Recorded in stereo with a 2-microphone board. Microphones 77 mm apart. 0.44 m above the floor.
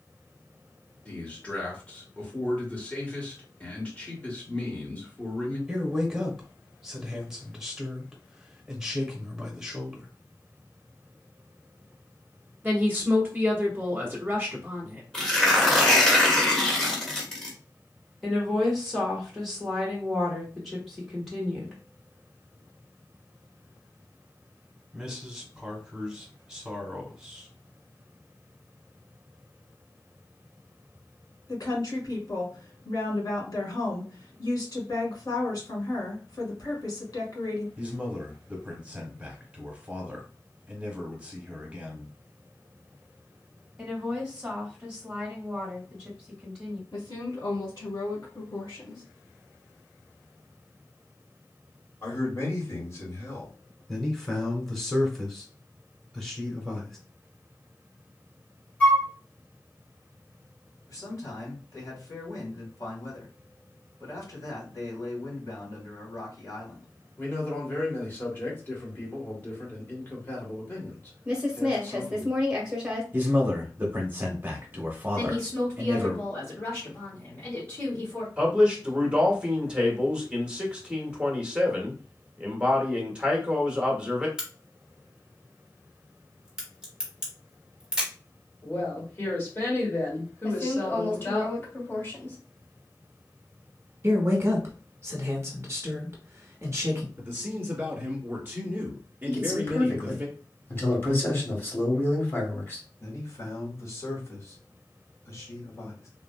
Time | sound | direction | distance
1.1 | a man speaking | 15° left (ahead or behind) | 1.4 m
5.7 | a man speaking | 10° right (ahead or behind) | 0.9 m
12.6 | a woman speaking | 25° right (ahead or behind) | 1.1 m
15.1 | tearing paper | 10° left (ahead or behind) | 1.3 m
18.2 | a woman speaking | centre (ahead or behind) | 1.1 m
24.9 | a man speaking | 10° right (ahead or behind) | 1.1 m
31.5 | a woman speaking | 55° left (ahead or behind) | 1.6 m
37.8 | a man speaking | 15° right (ahead or behind) | 1.0 m
43.8 | a woman speaking | 10° right (ahead or behind) | 1.3 m
46.9 | a woman speaking | 60° left (ahead or behind) | 1.6 m
52.0 | a man speaking | 40° left (ahead or behind) | 1.9 m
53.9 | a man speaking | 5° left (ahead or behind) | 1.1 m
58.8 | a flute | 20° left (ahead or behind) | 0.9 m
60.9 | a man speaking | 45° left (ahead or behind) | 1.5 m
67.2 | a man speaking | 25° left (ahead or behind) | 1.2 m
71.2 | a woman speaking | 10° right (ahead or behind) | 0.9 m
73.1 | a man speaking | 25° right (ahead or behind) | 0.7 m
75.2 | a woman speaking | 35° left (ahead or behind) | 1.6 m
78.4 | a man speaking | 15° right (ahead or behind) | 0.9 m
84.4 | a crack | 10° right (ahead or behind) | 1.3 m
88.6 | a woman speaking | 25° left (ahead or behind) | 1.7 m
90.4 | a woman speaking | 30° left (ahead or behind) | 1.8 m
94.0 | a man speaking | 35° right (ahead or behind) | 1.0 m
97.2 | a man speaking | 25° right (ahead or behind) | 1.5 m
99.3 | a man speaking | 25° left (ahead or behind) | 1.1 m
103.0 | a man speaking | 45° left (ahead or behind) | 1.5 m